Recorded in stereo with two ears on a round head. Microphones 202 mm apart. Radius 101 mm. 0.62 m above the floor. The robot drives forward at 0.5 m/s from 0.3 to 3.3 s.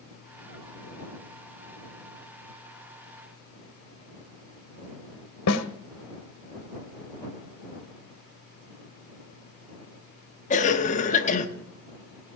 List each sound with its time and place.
5.5 s a snare drum: 80° left, 1.4 m
10.5 s a cough: 35° left (ahead or behind), 1.0 m